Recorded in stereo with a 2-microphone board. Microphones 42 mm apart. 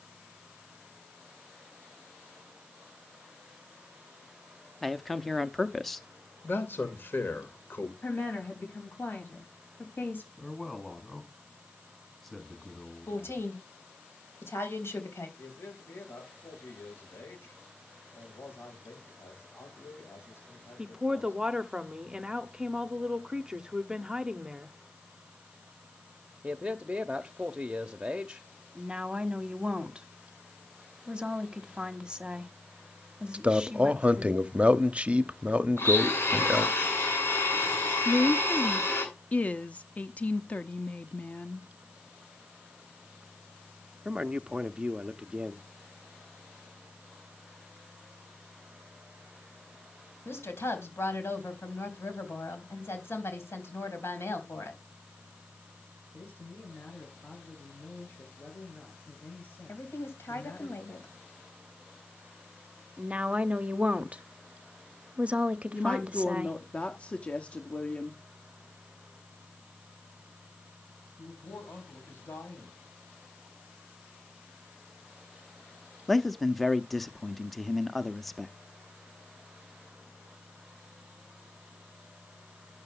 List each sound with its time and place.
4.8 s a man speaking: 5° left (ahead or behind), 0.9 m
6.4 s a man speaking: 55° left (ahead or behind), 2.5 m
8.0 s a woman speaking: 50° left (ahead or behind), 3.5 m
10.4 s a man speaking: 5° left (ahead or behind), 3.5 m
13.1 s a woman speaking: 75° left (ahead or behind), 4 m
15.4 s a man speaking: 70° left (ahead or behind), 9.5 m
20.8 s a woman speaking: 15° right (ahead or behind), 1.0 m
26.4 s a man speaking: 20° right (ahead or behind), 0.9 m
28.8 s a woman speaking: 20° right (ahead or behind), 1.4 m
33.3 s a man speaking: 30° right (ahead or behind), 0.8 m
35.8 s a blender: 70° left (ahead or behind), 7 m
38.0 s a woman speaking: 35° left (ahead or behind), 0.7 m
44.0 s a man speaking: 20° right (ahead or behind), 0.5 m
50.2 s a woman speaking: 80° left, 3.5 m
56.1 s a man speaking: 50° left (ahead or behind), 9 m
59.7 s a woman speaking: 75° left (ahead or behind), 3.5 m
63.0 s a woman speaking: 30° right (ahead or behind), 0.8 m
65.7 s a woman speaking: 30° left (ahead or behind), 1.0 m
71.2 s a man speaking: 65° left (ahead or behind), 4 m
76.1 s a man speaking: 5° left (ahead or behind), 0.7 m